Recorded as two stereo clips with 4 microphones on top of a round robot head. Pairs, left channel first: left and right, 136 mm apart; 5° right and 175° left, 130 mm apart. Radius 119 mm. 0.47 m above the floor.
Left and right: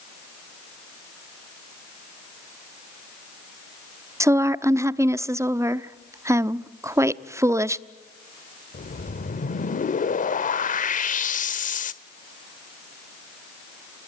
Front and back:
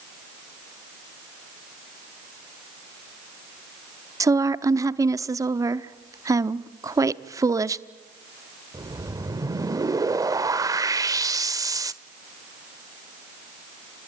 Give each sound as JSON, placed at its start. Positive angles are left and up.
{"t": 4.2, "sound": "a woman speaking", "azimuth_deg": -145, "distance_m": 0.8}
{"t": 8.7, "sound": "a whoosh", "azimuth_deg": 110, "distance_m": 1.3}